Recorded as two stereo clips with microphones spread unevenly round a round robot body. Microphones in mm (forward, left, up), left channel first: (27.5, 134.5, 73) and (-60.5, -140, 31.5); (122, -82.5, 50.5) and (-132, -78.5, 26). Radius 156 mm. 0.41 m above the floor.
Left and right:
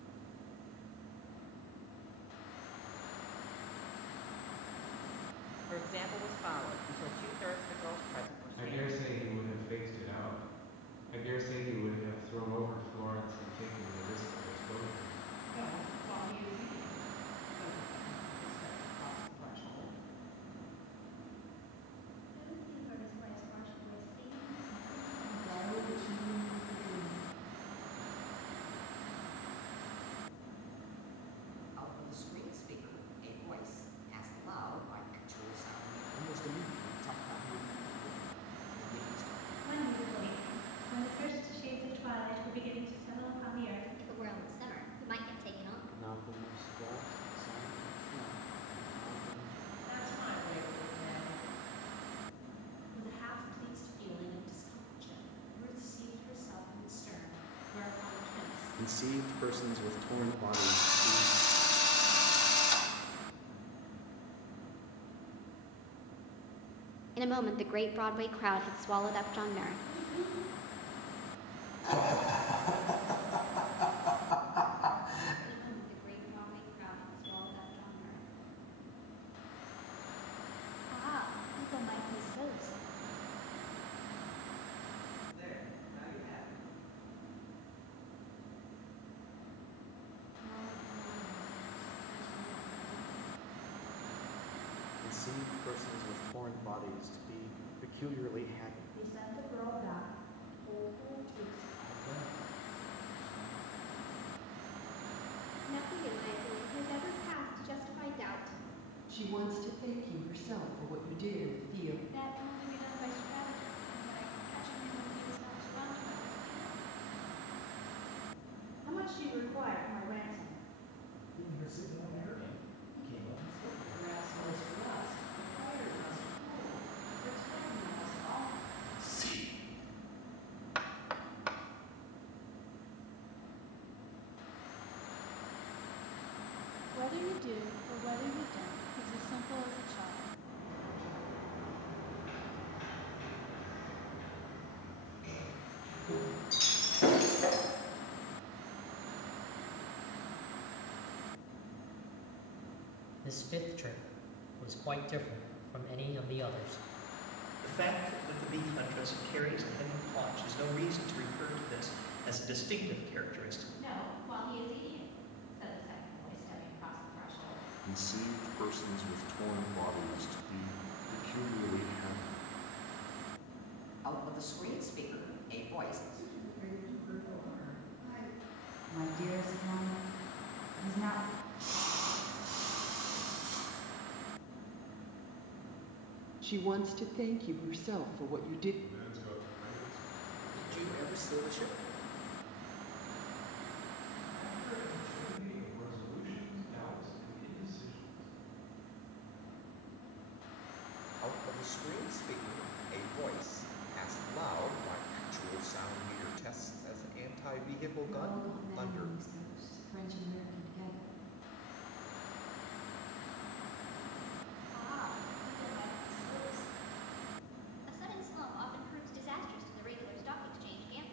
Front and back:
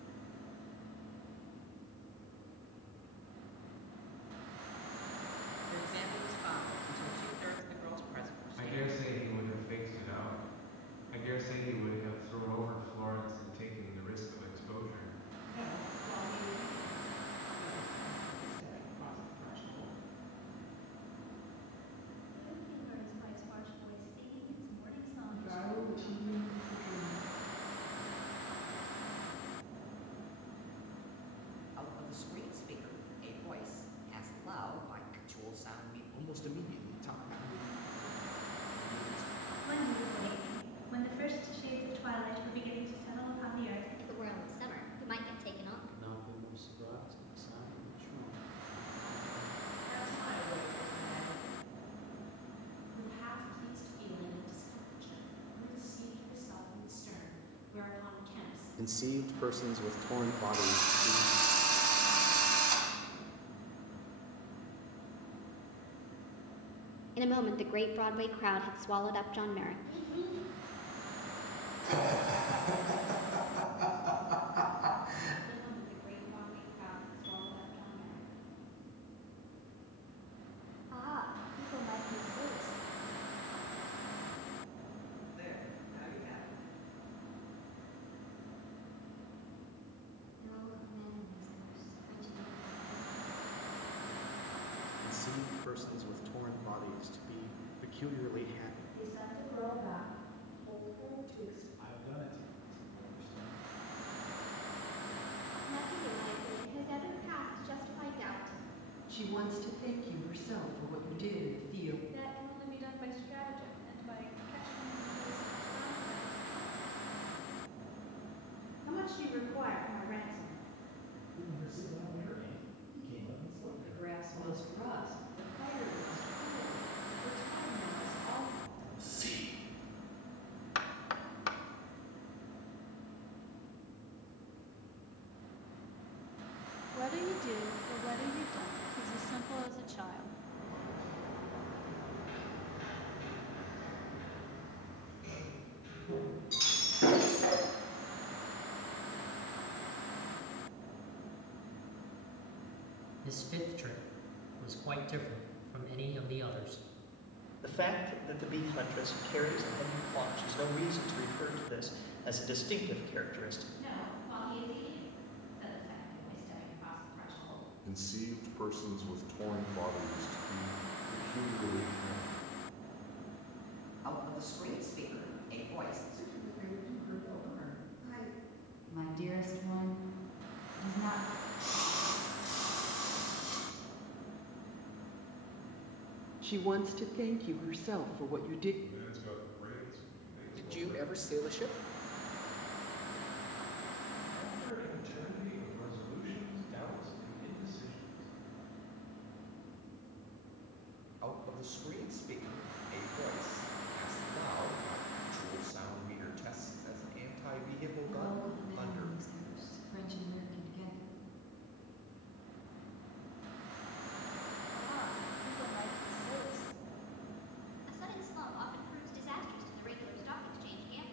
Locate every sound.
5.7 s a woman speaking: 160° left, 1.1 m
8.6 s a man speaking: straight ahead, 4.5 m
15.5 s a woman speaking: 130° left, 1.7 m
22.3 s a woman speaking: 15° left, 3.5 m
25.3 s a woman speaking: 40° right, 2.5 m
31.8 s a man speaking: 100° right, 3 m
36.1 s a man speaking: 10° right, 1.5 m
39.6 s a woman speaking: 45° right, 4.5 m
44.0 s a woman speaking: 55° right, 1.9 m
45.9 s a man speaking: 155° left, 1.2 m
49.9 s a woman speaking: 100° left, 3.5 m
52.9 s a woman speaking: 45° left, 4.5 m
58.8 s a man speaking: 115° right, 1.1 m
60.5 s a drill: 125° left, 1.4 m
67.2 s a woman speaking: 35° right, 0.8 m
69.8 s a child speaking: 40° right, 2.5 m
71.8 s laughter: 145° left, 1.6 m
75.4 s a woman speaking: 110° left, 3.5 m
77.2 s a piano: 10° right, 4.5 m
80.9 s a woman speaking: 110° left, 1.1 m
85.3 s a man speaking: 55° right, 5 m
90.4 s a woman speaking: 25° right, 3.5 m
95.0 s a man speaking: 15° right, 1.1 m
99.0 s a woman speaking: 20° left, 5 m
101.8 s a man speaking: straight ahead, 3.5 m
105.7 s a woman speaking: 140° left, 1.5 m
109.1 s a woman speaking: 30° right, 2.5 m
112.1 s a woman speaking: 100° left, 2 m
118.9 s a woman speaking: 45° right, 1.6 m
121.4 s a man speaking: 105° left, 5.5 m
123.8 s a woman speaking: 55° right, 5.5 m
128.7 s whispering: 115° left, 2 m
130.8 s knocking: 30° right, 0.8 m
136.9 s a woman speaking: 105° right, 0.9 m
140.4 s a sliding door: 45° left, 4.5 m
146.5 s breaking glass: 50° left, 3.5 m
153.2 s a man speaking: 140° left, 1.4 m
157.6 s a man speaking: 75° right, 1.9 m
163.8 s a woman speaking: 55° left, 4.5 m
167.8 s a man speaking: 80° left, 1.2 m
174.0 s a man speaking: 80° left, 2.5 m
176.1 s a man speaking: 50° right, 5 m
178.9 s a woman speaking: 20° right, 3.5 m
181.3 s a splash: 65° right, 4 m
186.4 s a woman speaking: 120° right, 0.8 m
188.8 s a man speaking: 65° right, 3 m
190.5 s a man speaking: 100° right, 1.3 m
194.3 s a man speaking: 65° right, 2.5 m
201.2 s a man speaking: 125° left, 1.4 m
208.1 s a woman speaking: 30° right, 3 m
214.7 s a woman speaking: 75° right, 2.5 m
217.9 s a woman speaking: 25° left, 1.9 m